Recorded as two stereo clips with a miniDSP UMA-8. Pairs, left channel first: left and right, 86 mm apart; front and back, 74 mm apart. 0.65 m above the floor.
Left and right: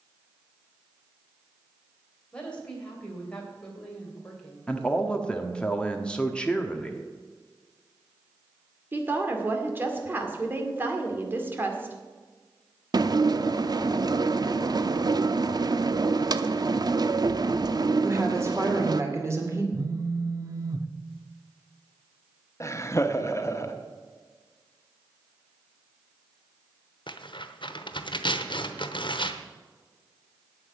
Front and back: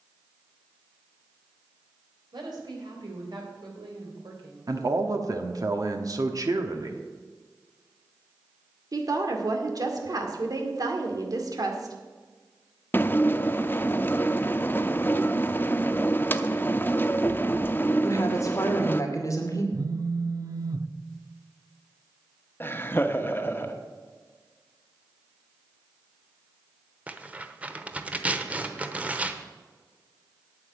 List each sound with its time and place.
2.3 s a woman speaking: 170° left, 2.5 m
4.7 s a man speaking: 165° left, 1.1 m
8.9 s a woman speaking: 150° right, 2 m
12.9 s dishes clattering: 60° right, 0.6 m
18.0 s a woman speaking: 40° right, 2.5 m
19.7 s a phone buzzing: 140° right, 0.5 m
22.6 s laughter: 50° left, 1.2 m
27.1 s tearing paper: 110° left, 0.8 m